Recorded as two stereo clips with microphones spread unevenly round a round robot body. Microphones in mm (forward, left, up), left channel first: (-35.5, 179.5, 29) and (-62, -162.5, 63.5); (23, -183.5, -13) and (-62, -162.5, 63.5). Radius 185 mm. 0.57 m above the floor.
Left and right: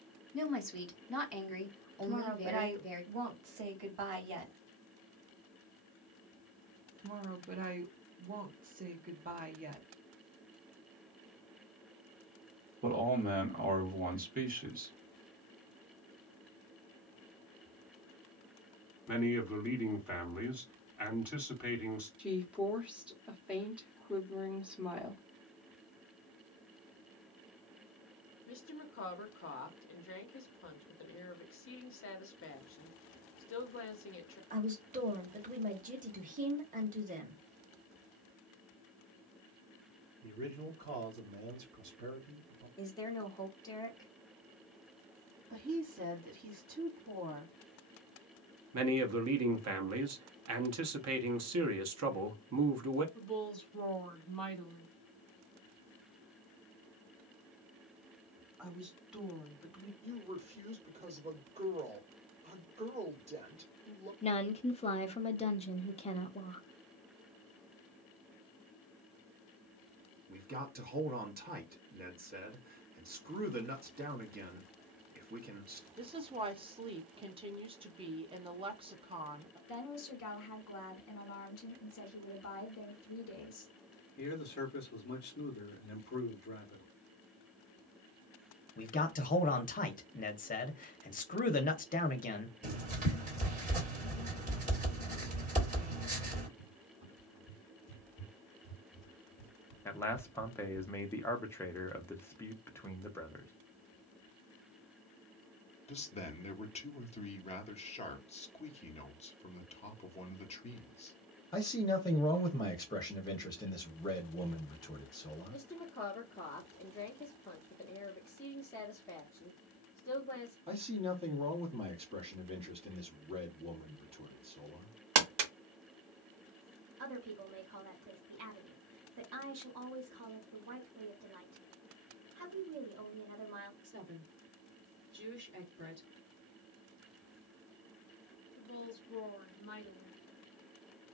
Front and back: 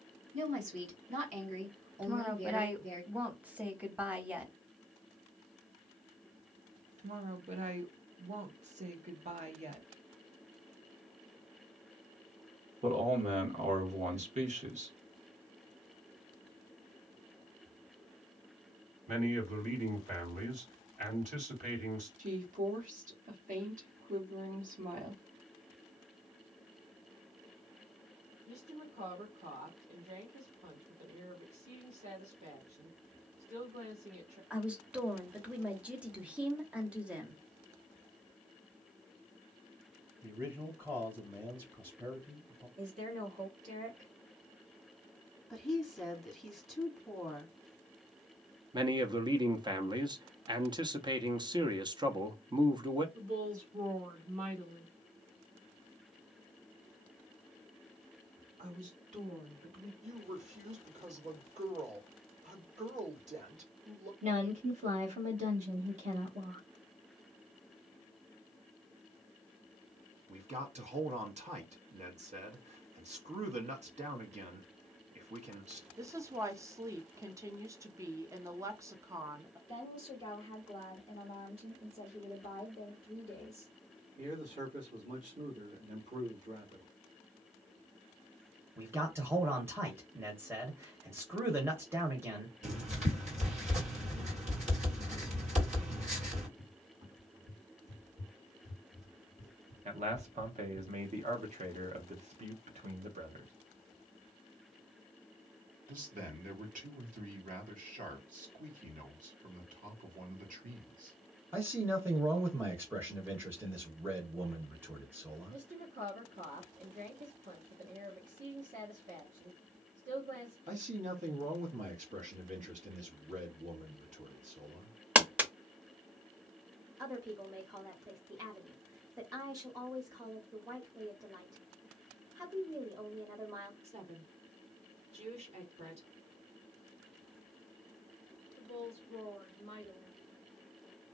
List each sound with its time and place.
0.3 s a woman speaking: 175° left, 1.9 m
2.0 s a woman speaking: 90° right, 1.2 m
7.0 s a woman speaking: 155° right, 0.9 m
12.8 s a man speaking: 160° right, 1.4 m
19.1 s a man speaking: 175° left, 2 m
22.2 s a woman speaking: 175° left, 1.5 m
28.5 s a woman speaking: 105° left, 0.9 m
34.5 s a woman speaking: 30° right, 1.0 m
40.2 s a man speaking: 135° right, 2 m
42.8 s a woman speaking: 150° left, 1.3 m
45.5 s a woman speaking: 35° right, 1.5 m
48.7 s a man speaking: 100° right, 0.9 m
53.1 s a woman speaking: 170° left, 1.8 m
58.6 s a woman speaking: 175° left, 1.9 m
60.0 s a woman speaking: 170° right, 2 m
64.2 s a woman speaking: 130° left, 0.7 m
70.3 s a man speaking: 155° right, 1.3 m
76.0 s a woman speaking: 30° right, 0.6 m
79.7 s a woman speaking: 85° left, 1.2 m
84.2 s a man speaking: 120° left, 1.0 m
88.8 s a man speaking: 45° left, 0.7 m
92.6 s writing: 165° right, 2 m
96.6 s a cupboard door: 170° right, 2 m
99.8 s a man speaking: 145° left, 0.6 m
105.9 s a man speaking: 150° left, 1.1 m
111.5 s a man speaking: 25° left, 0.7 m
115.5 s a woman speaking: 160° left, 1.1 m
120.7 s a man speaking: 170° right, 1.4 m
125.2 s crumpling: 120° right, 0.8 m
127.0 s a woman speaking: 105° right, 1.4 m
133.8 s a woman speaking: 155° right, 1.9 m
138.6 s a woman speaking: 100° left, 1.4 m